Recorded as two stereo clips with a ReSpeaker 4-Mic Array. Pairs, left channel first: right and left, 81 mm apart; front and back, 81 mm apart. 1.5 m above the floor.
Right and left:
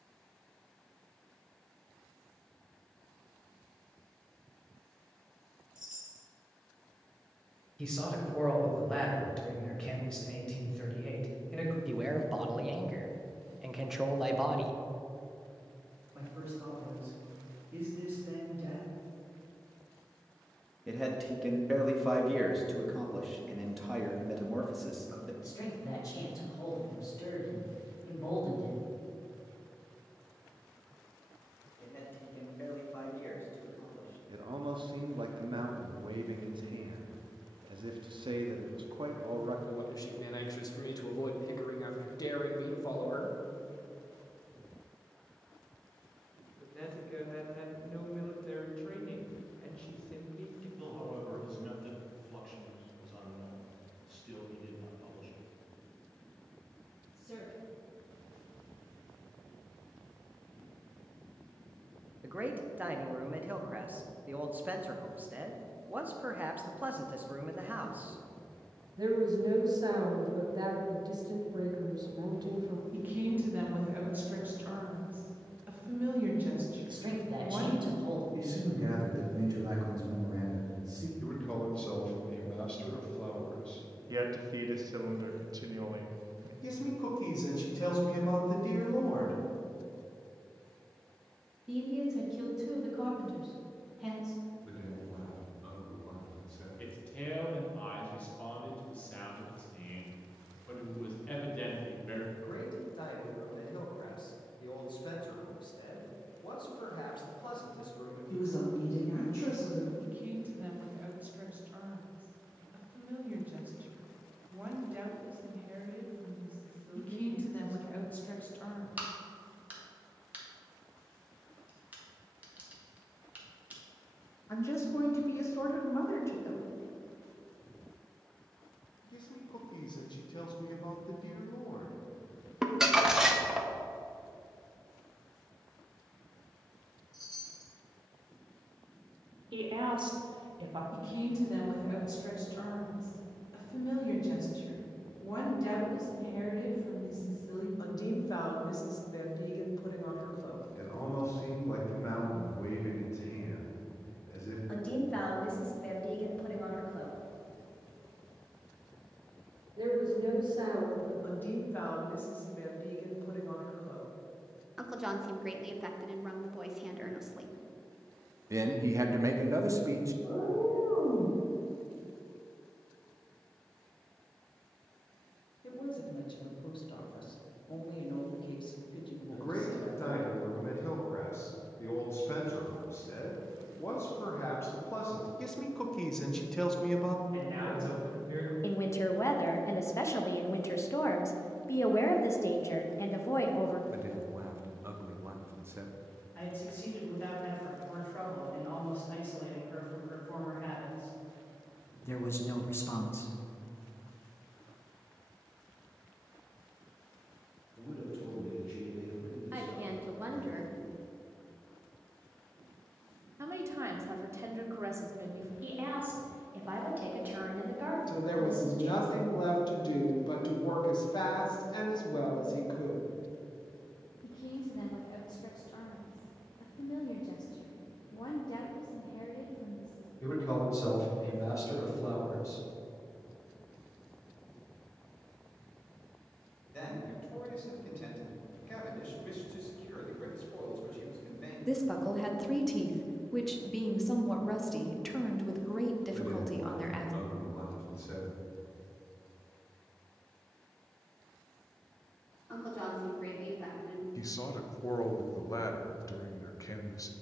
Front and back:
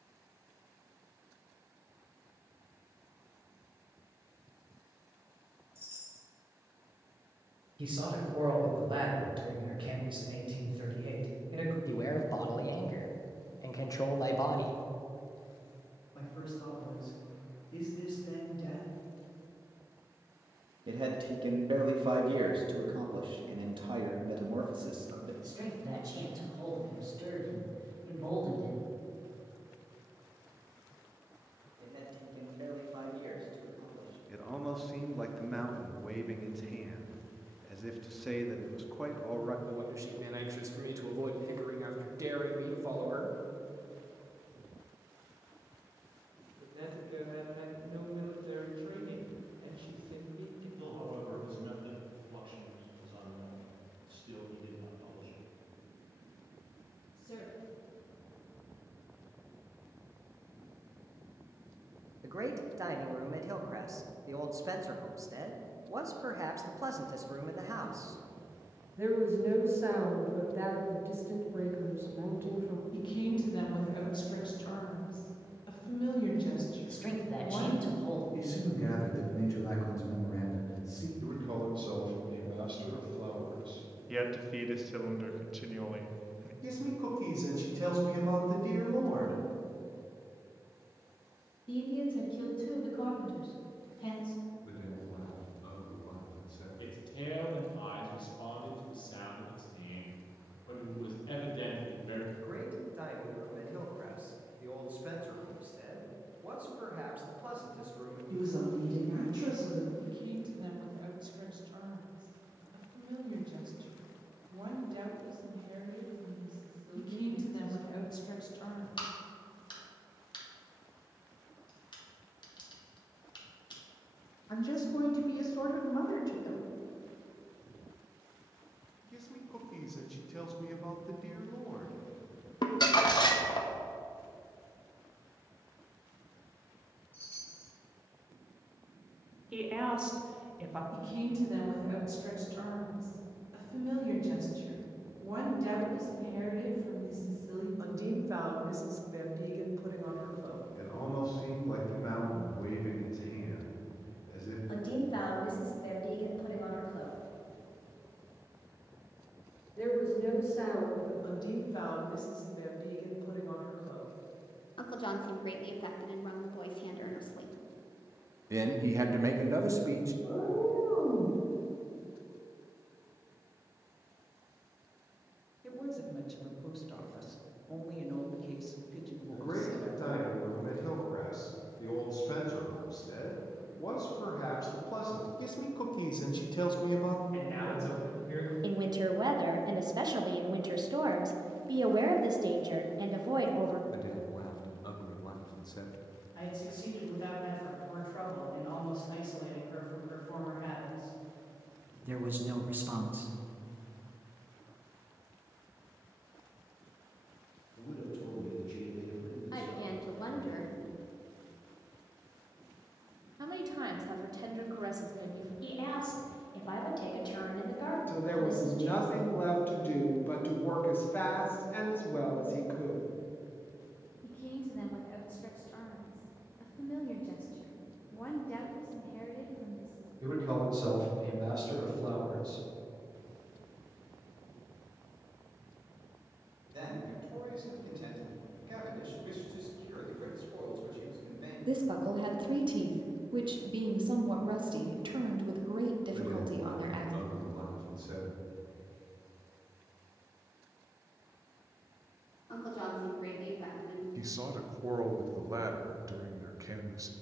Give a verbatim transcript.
He sought a quarrel with the latter during their canvass in eighteen thirty-eight. Beware of bodily anger, and control thy body. My first thought was, is this then death? It had taken barely five years to accomplish an entire metamorphosis. But the strength of that chant took hold of him, stirred him, emboldened him. It had taken barely five years to accomplish. It almost seemed like the mountain waving its hand, as if to say that it was quite all right. I wonder if she ran anxious for me to avoid Pickering after daring me to follow her. Netica had had no military training, and she simply did. Still, however, his method of fluxions was unknown. Still, he did not publish it. Sir. The great dining room at Hillcrest, the old Spencer homestead, was perhaps the pleasantest room in the house. There was no sound but that of the distant breakers mounting from... He came to them with outstretched arms, a familiar gesture. The strength of that chant took hold. He soon gathered that Major Lackland's memorandum seemed to recall himself a master of flowers. He had to feed his cylinder continually. He gives me cookies and she tells me about the dear Lord. The Indians had killed two of the carpenters. Hence... The death rattle of the wild insect. Its tail and eyes responded to the sound of its name, but it was evidently very... The great dining room at Hillcrest, the old Spencer homestead, was perhaps the pleasantest room in... He was a leading actress of the movie. He came to them with outstretched arms, a familiar gesture, one doubtless inherited from his Sicilian... He came to them with outstretched arms. I'm just going to be a sort of mother to them. She gives me cookies and she tells me about the dear Lord. He asked if I... He came to them with outstretched arms, a familiar gesture, one doubtless inherited from his Sicilian... Undine found Missus Van Degen putting on her cloak. It almost seemed like the mountain waving its hand. As if Undine found Missus Van Degen putting on her cloak. There was no sound but Undine found Missus Van Degen putting on her cloak. Uncle John seemed greatly affected and wrung the boy's hand earnestly. Then he had to make another speech. It wasn't much of a post office, only an old case of pigeonholes. The great dining room at Hillcrest, the old Spencer homestead, was perhaps the pleasant. She gives me cookies and she tells me about... And now it's open. In winter weather, and especially in winter storms, be aware of this danger and avoid over... Adele laughed an ugly laugh and said, I had succeeded without effort or trouble in almost isolating her from her former habits. There was no response. Who would have told me Julie had written this? I began to wonder... How many times have her tender caresses made me... He asked if I would take a turn in the garden. So there was nothing left to do but to work as fast and as well as he could. He came to them with outstretched arms, a familiar gesture, one doubtless inherited from his... He would call himself a master of flowers. Then, victorious and contented, Cavendish wished to secure the great spoils which he was conveying. This buckle had three teeth, which, being somewhat rusty, turned with great difficulty on their axles. Ugly laugh and said, Uncle John seemed greatly affected. He sought a quarrel with the latter during their canvassing.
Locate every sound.
5.8 s a chime: 155° left, 1.0 m
7.8 s a man speaking: 170° right, 1.4 m
11.8 s a man speaking: 5° left, 0.5 m
16.1 s a man speaking: 25° left, 1.9 m
20.9 s a man speaking: straight behind, 0.5 m
25.4 s a man speaking: 135° right, 2 m
31.8 s a man speaking: 155° right, 0.9 m
34.3 s a man speaking: 90° left, 0.6 m
39.7 s a man speaking: 130° right, 0.7 m
46.6 s a woman speaking: 170° right, 1.1 m
50.8 s a man speaking: 170° right, 1.5 m
57.1 s a woman speaking: 5° left, 0.9 m
62.2 s a man speaking: 150° left, 0.5 m
69.0 s a woman speaking: 120° left, 0.9 m
72.9 s a woman speaking: 20° left, 1.2 m
76.9 s a man speaking: 75° left, 1.4 m
78.3 s a man speaking: 50° left, 1.5 m
81.2 s a man speaking: 165° right, 1.4 m
84.1 s a man speaking: 95° left, 0.6 m
86.6 s a man speaking: 130° right, 1.8 m
91.7 s a woman speaking: 5° left, 1.8 m
94.6 s a man speaking: 10° right, 1.6 m
96.8 s a man speaking: 15° right, 1.2 m
102.3 s a man speaking: 110° right, 1.2 m
108.3 s a woman speaking: 145° right, 0.9 m
110.0 s a woman speaking: 160° left, 1.0 m
117.0 s a woman speaking: 20° right, 1.0 m
119.0 s a crack: 20° left, 1.0 m
124.5 s a woman speaking: 35° right, 0.9 m
129.0 s a man speaking: 85° right, 0.6 m
132.6 s crumpling: 5° left, 0.5 m
137.1 s a chime: 65° right, 1.2 m
139.5 s a woman speaking: 105° left, 0.8 m
140.9 s a woman speaking: 130° right, 1.9 m
147.8 s a woman speaking: 130° right, 0.9 m
150.8 s a man speaking: 40° right, 1.3 m
154.7 s a woman speaking: 15° right, 1.2 m
159.8 s a woman speaking: 65° left, 1.2 m
161.2 s a woman speaking: 25° right, 1.2 m
164.8 s a woman speaking: 5° left, 0.6 m
168.5 s a man speaking: 135° left, 0.5 m
170.2 s a cat meowing: 40° right, 1.5 m
175.6 s a woman speaking: 90° right, 1.0 m
179.3 s a man speaking: 35° right, 0.7 m
185.4 s a man speaking: 5° right, 0.7 m
187.3 s a man speaking: 65° left, 1.8 m
188.6 s a woman speaking: 145° right, 0.6 m
193.9 s a man speaking: 30° left, 0.6 m
196.3 s a man speaking: 25° right, 2.0 m
202.0 s a man speaking: 130° right, 0.5 m
207.8 s a man speaking: 5° left, 1.5 m
209.5 s a woman speaking: 30° left, 0.5 m
213.4 s a woman speaking: 145° left, 0.7 m
215.6 s a woman speaking: 25° left, 1.2 m
218.1 s a woman speaking: 65° right, 0.9 m
224.2 s a woman speaking: 70° right, 0.5 m
230.2 s a man speaking: 140° right, 2 m
236.7 s a man speaking: 160° right, 1.8 m
241.7 s a woman speaking: straight behind, 0.6 m
246.1 s a man speaking: 150° right, 2.0 m
252.5 s a woman speaking: 15° right, 2 m
254.2 s a man speaking: 135° right, 0.5 m